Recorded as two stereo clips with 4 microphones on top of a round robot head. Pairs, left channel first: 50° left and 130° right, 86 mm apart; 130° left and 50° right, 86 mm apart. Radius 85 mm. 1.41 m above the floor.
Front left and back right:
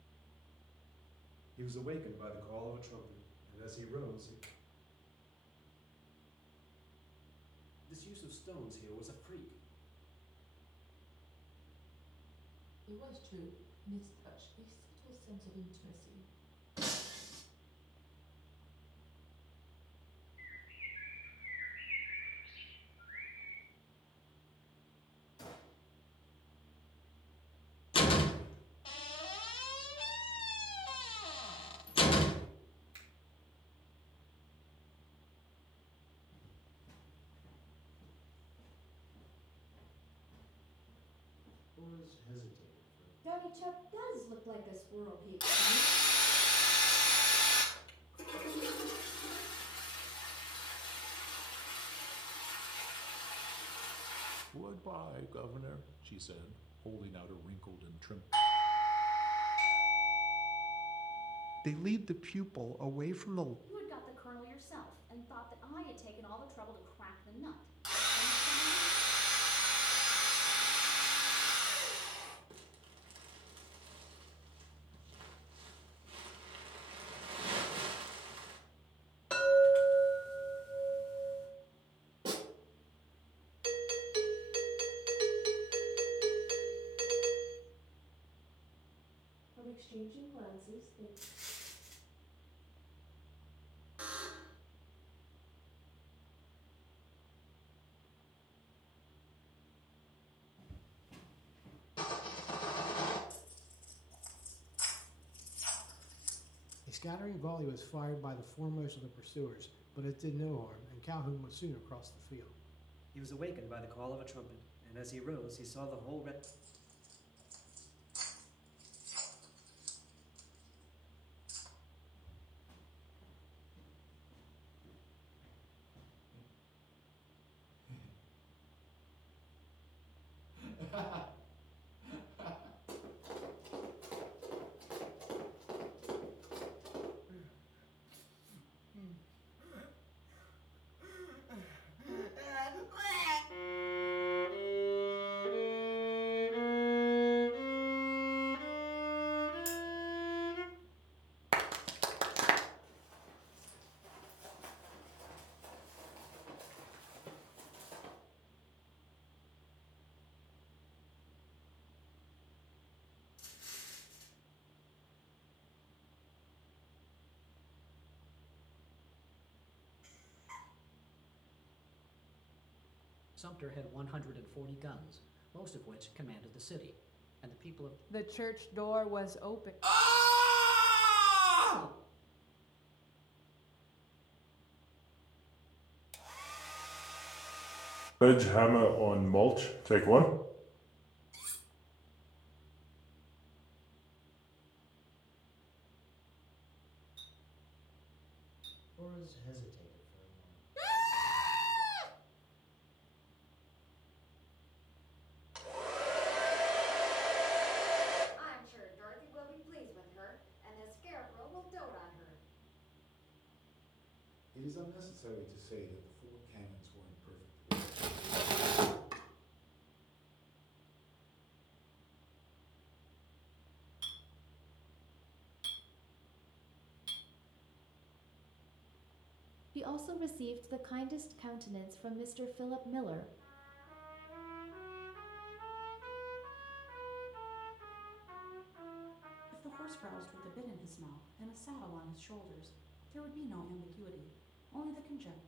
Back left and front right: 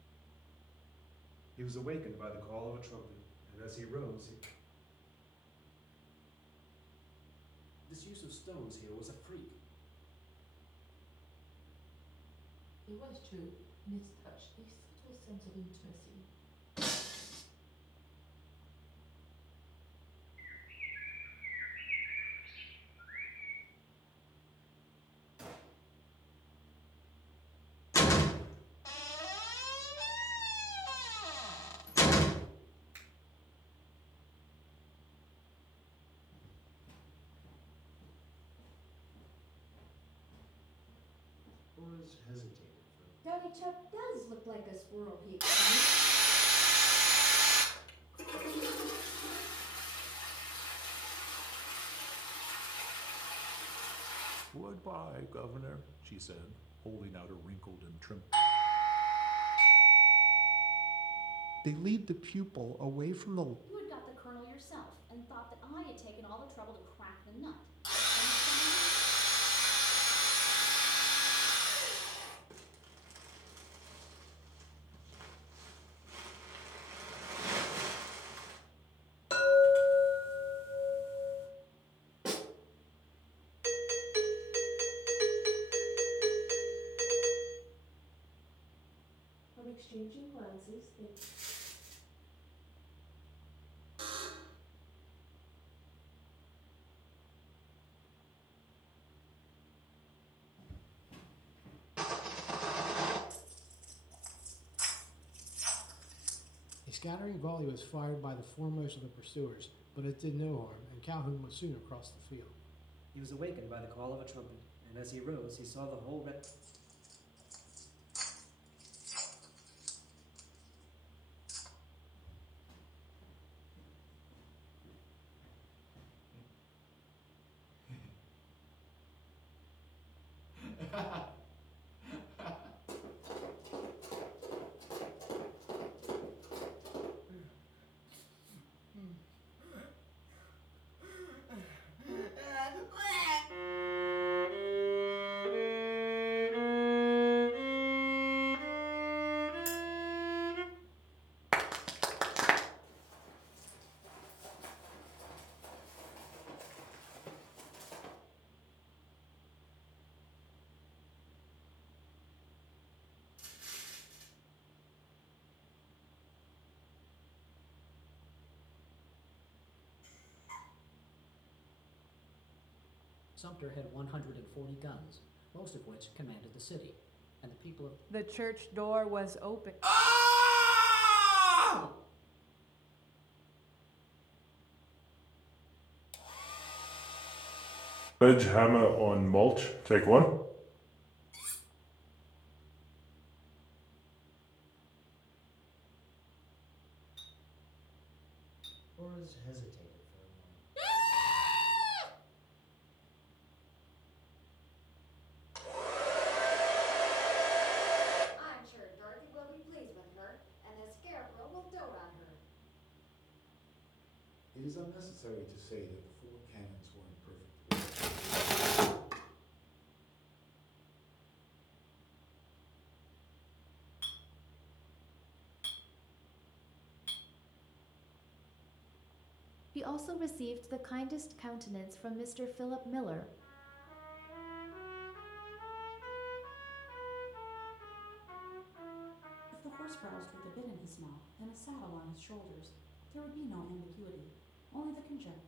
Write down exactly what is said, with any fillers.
He was awakened by the call of a trumpet, and as he rose, he... This use of stones here was a freak. It was true, in its touch, a subtle sense of intimacy. Boris hesitated. Daddy Chuck does look like a squirrel, he exclaimed. Goodbye, Governor, she said, holding out a wrinkled and trim. They lead the pupil away from the... You had got the colonel yourself and thought that I had taken all the trouble to crack the nut. Exchanging glances, they... A scattering volley was fired by the foremost of the pursuers, but it did no harm, and Calhoun was soon across the field. He was awakened by the call of a trumpet, and as he rose, he saw the whole red... Sumter had one hundred forty guns, most of which commanded the city, and the people of... The church door was open. Ah! Sledgehammer on mulch, take one. Boris hesitated. It is unnecessary to say that the four cannons were in perfect order. We also received the kindest countenance from Mister Philip Miller. If the horse bridles with a bit in his mouth and a saddle on his shoulders, there would be no ambiguity. Only the conjecture.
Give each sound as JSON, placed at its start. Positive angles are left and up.
{"t": 1.6, "sound": "a man speaking", "azimuth_deg": -130, "distance_m": 1.4}
{"t": 4.4, "sound": "a finger snap", "azimuth_deg": 145, "distance_m": 5.5}
{"t": 7.9, "sound": "a man speaking", "azimuth_deg": 100, "distance_m": 3.0}
{"t": 12.9, "sound": "a woman speaking", "azimuth_deg": -155, "distance_m": 6.0}
{"t": 16.8, "sound": "breaking glass", "azimuth_deg": -150, "distance_m": 0.9}
{"t": 20.4, "sound": "a bird", "azimuth_deg": 50, "distance_m": 1.4}
{"t": 25.4, "sound": "a gunshot", "azimuth_deg": 25, "distance_m": 0.8}
{"t": 27.9, "sound": "a door slam", "azimuth_deg": 75, "distance_m": 0.9}
{"t": 32.9, "sound": "a finger snap", "azimuth_deg": -115, "distance_m": 2.5}
{"t": 36.3, "sound": "footsteps", "azimuth_deg": 85, "distance_m": 1.9}
{"t": 41.8, "sound": "a man speaking", "azimuth_deg": 45, "distance_m": 1.9}
{"t": 43.2, "sound": "a woman speaking", "azimuth_deg": -105, "distance_m": 2.0}
{"t": 45.4, "sound": "a drill", "azimuth_deg": 20, "distance_m": 1.9}
{"t": 47.8, "sound": "a toilet flushing", "azimuth_deg": 90, "distance_m": 1.5}
{"t": 54.5, "sound": "a man speaking", "azimuth_deg": -110, "distance_m": 0.8}
{"t": 58.3, "sound": "a doorbell", "azimuth_deg": 100, "distance_m": 1.5}
{"t": 61.6, "sound": "a man speaking", "azimuth_deg": -45, "distance_m": 0.6}
{"t": 63.7, "sound": "a woman speaking", "azimuth_deg": 105, "distance_m": 3.0}
{"t": 67.8, "sound": "a drill", "azimuth_deg": 150, "distance_m": 6.0}
{"t": 72.5, "sound": "crumpling", "azimuth_deg": -110, "distance_m": 1.4}
{"t": 79.3, "sound": "a chime", "azimuth_deg": 130, "distance_m": 2.5}
{"t": 82.2, "sound": "a snare drum", "azimuth_deg": -135, "distance_m": 5.0}
{"t": 83.6, "sound": "a doorbell", "azimuth_deg": -115, "distance_m": 1.1}
{"t": 89.6, "sound": "a woman speaking", "azimuth_deg": 180, "distance_m": 3.0}
{"t": 91.2, "sound": "an explosion", "azimuth_deg": -45, "distance_m": 1.3}
{"t": 94.0, "sound": "a buzzer", "azimuth_deg": -55, "distance_m": 0.9}
{"t": 100.6, "sound": "footsteps", "azimuth_deg": 160, "distance_m": 1.7}
{"t": 102.0, "sound": "sawing", "azimuth_deg": 25, "distance_m": 1.9}
{"t": 103.3, "sound": "tearing paper", "azimuth_deg": 25, "distance_m": 2.5}
{"t": 106.9, "sound": "a man speaking", "azimuth_deg": 100, "distance_m": 0.6}
{"t": 113.1, "sound": "a man speaking", "azimuth_deg": -35, "distance_m": 1.5}
{"t": 116.4, "sound": "tearing paper", "azimuth_deg": -140, "distance_m": 1.8}
{"t": 122.2, "sound": "footsteps", "azimuth_deg": 110, "distance_m": 4.5}
{"t": 126.3, "sound": "laughter", "azimuth_deg": -145, "distance_m": 4.5}
{"t": 132.9, "sound": "running footsteps", "azimuth_deg": 170, "distance_m": 4.5}
{"t": 137.3, "sound": "crying", "azimuth_deg": -80, "distance_m": 1.2}
{"t": 143.5, "sound": "a violin", "azimuth_deg": 10, "distance_m": 0.7}
{"t": 149.7, "sound": "cutlery clinking", "azimuth_deg": -120, "distance_m": 4.5}
{"t": 151.5, "sound": "a clap", "azimuth_deg": -135, "distance_m": 0.8}
{"t": 152.8, "sound": "running footsteps", "azimuth_deg": 155, "distance_m": 4.0}
{"t": 157.2, "sound": "a squeak", "azimuth_deg": -170, "distance_m": 0.6}
{"t": 163.4, "sound": "an explosion", "azimuth_deg": 20, "distance_m": 2.5}
{"t": 170.0, "sound": "breathing", "azimuth_deg": 155, "distance_m": 1.3}
{"t": 173.4, "sound": "a man speaking", "azimuth_deg": 150, "distance_m": 1.1}
{"t": 178.1, "sound": "a woman speaking", "azimuth_deg": 5, "distance_m": 0.6}
{"t": 179.8, "sound": "a scream", "azimuth_deg": -115, "distance_m": 1.8}
{"t": 186.1, "sound": "a hair dryer", "azimuth_deg": 145, "distance_m": 0.6}
{"t": 188.2, "sound": "hammering", "azimuth_deg": 60, "distance_m": 0.7}
{"t": 191.3, "sound": "cutlery clinking", "azimuth_deg": -175, "distance_m": 0.8}
{"t": 197.2, "sound": "a clink", "azimuth_deg": -140, "distance_m": 6.0}
{"t": 199.0, "sound": "a man speaking", "azimuth_deg": 80, "distance_m": 2.5}
{"t": 200.8, "sound": "a scream", "azimuth_deg": 105, "distance_m": 0.7}
{"t": 205.6, "sound": "a hair dryer", "azimuth_deg": 165, "distance_m": 0.9}
{"t": 208.4, "sound": "a woman speaking", "azimuth_deg": 115, "distance_m": 4.5}
{"t": 214.5, "sound": "a man speaking", "azimuth_deg": 180, "distance_m": 5.0}
{"t": 217.7, "sound": "crumpling", "azimuth_deg": -140, "distance_m": 1.0}
{"t": 219.1, "sound": "chopping", "azimuth_deg": -100, "distance_m": 2.0}
{"t": 224.0, "sound": "a clink", "azimuth_deg": -165, "distance_m": 0.9}
{"t": 229.8, "sound": "a woman speaking", "azimuth_deg": -140, "distance_m": 0.6}
{"t": 233.4, "sound": "a trumpet", "azimuth_deg": 180, "distance_m": 5.0}
{"t": 239.5, "sound": "a woman speaking", "azimuth_deg": 135, "distance_m": 2.5}